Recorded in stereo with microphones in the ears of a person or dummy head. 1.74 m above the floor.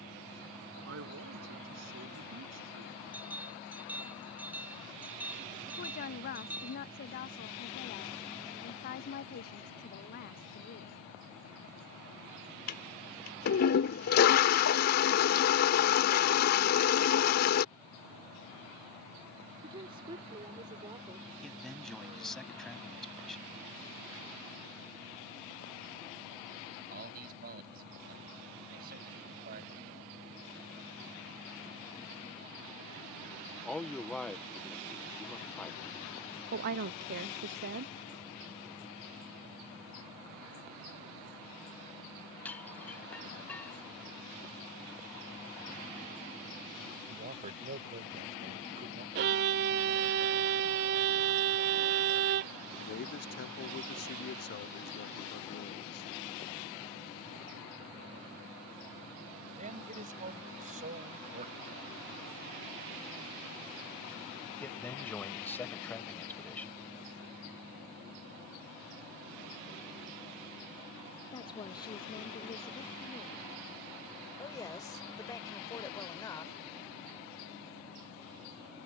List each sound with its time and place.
0.8 s a man speaking: 60° right (ahead or behind)
3.1 s a bell: 5° right (ahead or behind)
5.8 s a woman speaking: 50° left (ahead or behind)
12.7 s a toilet flushing: 55° left (ahead or behind)
19.6 s a woman speaking: 20° right (ahead or behind)
21.4 s a man speaking: centre (ahead or behind)
26.9 s a man speaking: 55° right (ahead or behind)
33.6 s a man speaking: centre (ahead or behind)
36.5 s a woman speaking: 45° right (ahead or behind)
42.5 s dishes clattering: 15° left (ahead or behind)
47.1 s a man speaking: 35° right (ahead or behind)
49.1 s a violin: 50° right (ahead or behind)
52.8 s a man speaking: 55° left (ahead or behind)
59.5 s a man speaking: 35° right (ahead or behind)
64.6 s a man speaking: 15° left (ahead or behind)
71.3 s a woman speaking: 30° left (ahead or behind)
74.4 s a woman speaking: 15° left (ahead or behind)